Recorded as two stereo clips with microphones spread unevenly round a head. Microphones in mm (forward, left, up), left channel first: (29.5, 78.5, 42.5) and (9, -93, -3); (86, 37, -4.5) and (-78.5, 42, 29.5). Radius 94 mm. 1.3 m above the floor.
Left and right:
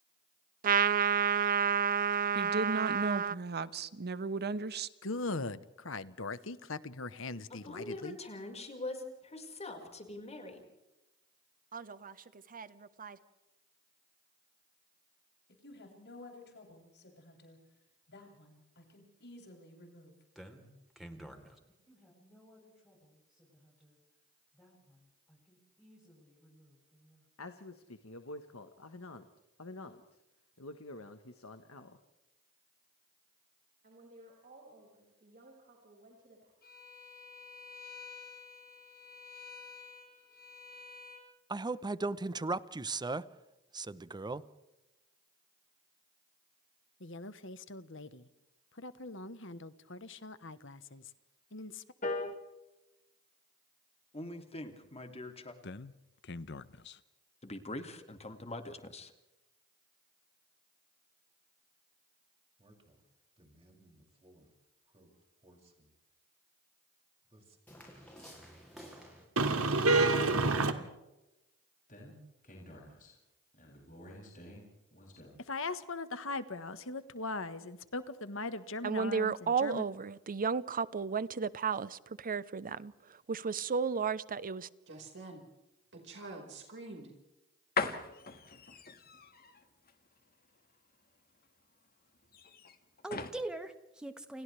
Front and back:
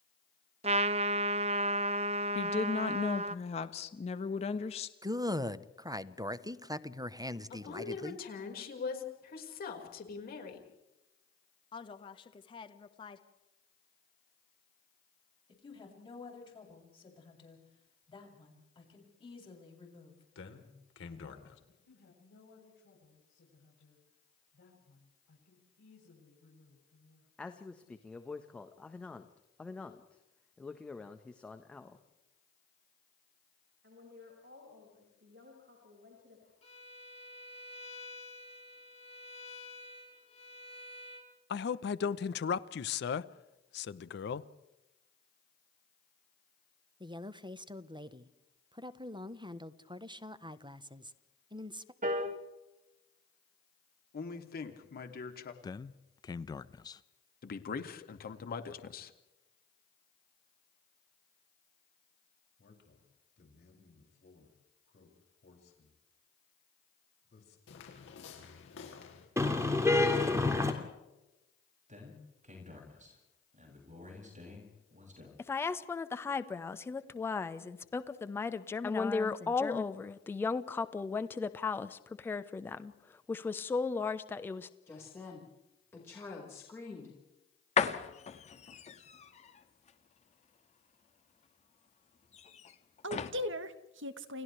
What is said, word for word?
He did not know, perhaps, never would understand. Good, cried Dorothy, clapping her hands Upon their delightedly. return, she was herself to be married. Enjolras shook his head and replied, If you have no other trouble, said the hunter, that one I can easily remove. Then came darkness. If you have no other trouble, said the hunter, that one I can easily remove from your... As he was speaking, a voice called, Avenant, Avenant, and looking around, he saw an owl. And when they were all over, the young couple went to the... I hope I don't interrupt you, sir, said the girl. The yellow-faced old lady put up her long-handled tortoiseshell eyeglasses and inspected... Only think, my dear child. Then came darkness. To be brief and come to my business. Martok, demanding the floor, croaked hoarsely. The... Then came darkness, and the glorious day was done. If I asked one of the highbrows, he looked wise and spoke of the might of German. And when they were all German... over, the young couple went to the palace prepared for them, which was so large that it was... Just then, a child screamed. Oh dear, he exclaimed.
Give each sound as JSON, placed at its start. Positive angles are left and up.
{"t": 0.6, "sound": "a trumpet", "azimuth_deg": -120, "distance_m": 0.5}
{"t": 2.4, "sound": "a woman speaking", "azimuth_deg": -65, "distance_m": 1.2}
{"t": 5.0, "sound": "a man speaking", "azimuth_deg": 105, "distance_m": 1.0}
{"t": 7.5, "sound": "a woman speaking", "azimuth_deg": 30, "distance_m": 5.5}
{"t": 11.7, "sound": "a woman speaking", "azimuth_deg": -65, "distance_m": 1.3}
{"t": 15.5, "sound": "a woman speaking", "azimuth_deg": 55, "distance_m": 8.0}
{"t": 20.4, "sound": "a man speaking", "azimuth_deg": -5, "distance_m": 3.5}
{"t": 21.7, "sound": "a woman speaking", "azimuth_deg": 5, "distance_m": 9.0}
{"t": 27.4, "sound": "a man speaking", "azimuth_deg": 80, "distance_m": 1.4}
{"t": 33.8, "sound": "a woman speaking", "azimuth_deg": -145, "distance_m": 6.0}
{"t": 36.6, "sound": "a violin", "azimuth_deg": 50, "distance_m": 8.0}
{"t": 41.5, "sound": "a man speaking", "azimuth_deg": -30, "distance_m": 0.9}
{"t": 47.0, "sound": "a woman speaking", "azimuth_deg": 110, "distance_m": 1.2}
{"t": 52.0, "sound": "a piano", "azimuth_deg": 135, "distance_m": 2.5}
{"t": 54.1, "sound": "a man speaking", "azimuth_deg": 25, "distance_m": 3.0}
{"t": 55.6, "sound": "a man speaking", "azimuth_deg": 70, "distance_m": 0.7}
{"t": 57.4, "sound": "a man speaking", "azimuth_deg": 30, "distance_m": 2.0}
{"t": 62.6, "sound": "a man speaking", "azimuth_deg": -40, "distance_m": 7.0}
{"t": 67.7, "sound": "footsteps", "azimuth_deg": 5, "distance_m": 6.0}
{"t": 69.4, "sound": "a car horn", "azimuth_deg": -110, "distance_m": 2.0}
{"t": 71.9, "sound": "a man speaking", "azimuth_deg": 135, "distance_m": 7.0}
{"t": 75.4, "sound": "a woman speaking", "azimuth_deg": 75, "distance_m": 1.4}
{"t": 78.8, "sound": "a woman speaking", "azimuth_deg": -75, "distance_m": 0.9}
{"t": 84.9, "sound": "a woman speaking", "azimuth_deg": -80, "distance_m": 5.0}
{"t": 87.8, "sound": "a door slam", "azimuth_deg": 50, "distance_m": 1.9}
{"t": 93.0, "sound": "a woman speaking", "azimuth_deg": 175, "distance_m": 1.4}